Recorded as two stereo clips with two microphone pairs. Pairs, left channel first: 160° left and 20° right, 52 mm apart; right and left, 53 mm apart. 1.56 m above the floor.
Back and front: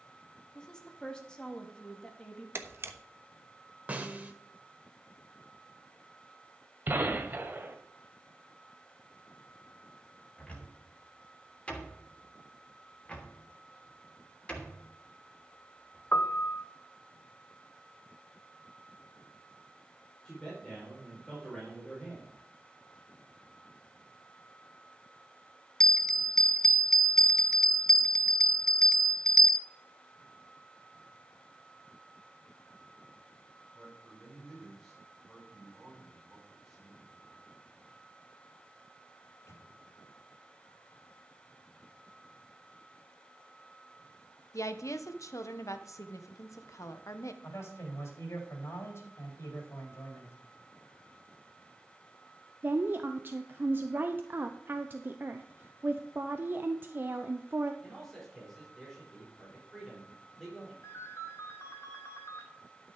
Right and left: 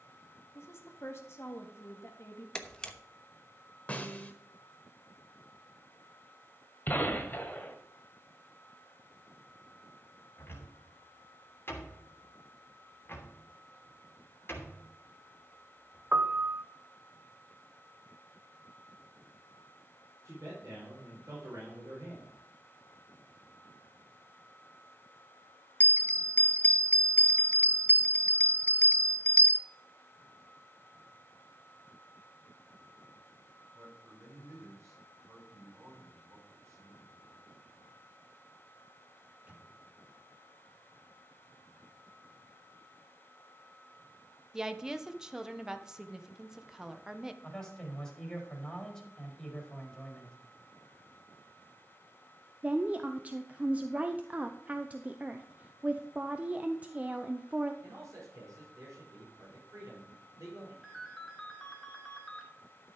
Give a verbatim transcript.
This is the first solid food that baby breaks. She bent down and felt around with her hand. But for many minutes, Turkey hardly felt the same. The ideas of children about the significance of color are mixed. Augustine was eager for knowledge and eager for enjoyment. Then the otter comes right up out of the earth, with body and tail and four. In all such cases, there should be perfect freedom, legally.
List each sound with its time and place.
0.6 s a woman speaking: 125° right, 2.0 m
2.5 s a camera shutter: 20° right, 1.1 m
3.9 s a snare drum: 50° right, 1.5 m
6.9 s a gunshot: 50° right, 1.8 m
10.4 s a cupboard door: 130° right, 3 m
16.1 s a piano: 120° left, 0.8 m
20.2 s a man speaking: 85° left, 4.5 m
25.8 s a bell: 125° right, 0.6 m
33.7 s a man speaking: 70° left, 7.5 m
39.2 s a microwave: 150° left, 3 m
44.5 s a woman speaking: 170° left, 1.1 m
47.4 s a man speaking: 170° right, 4 m
52.6 s a woman speaking: 30° left, 0.7 m
57.8 s a man speaking: 75° left, 6.5 m
60.8 s a ringtone: 175° right, 4.5 m